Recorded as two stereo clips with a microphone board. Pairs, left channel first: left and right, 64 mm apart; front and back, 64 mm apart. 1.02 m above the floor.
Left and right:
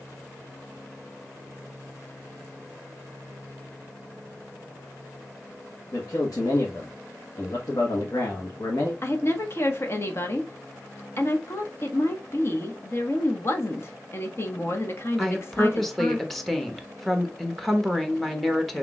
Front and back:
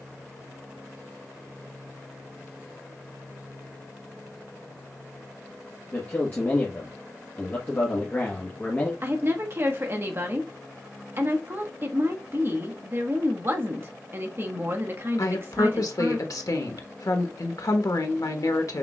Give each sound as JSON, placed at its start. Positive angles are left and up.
{"t": 5.9, "sound": "a man speaking", "azimuth_deg": 65, "distance_m": 1.2}
{"t": 9.0, "sound": "a woman speaking", "azimuth_deg": 130, "distance_m": 1.2}
{"t": 15.2, "sound": "a woman speaking", "azimuth_deg": 5, "distance_m": 1.1}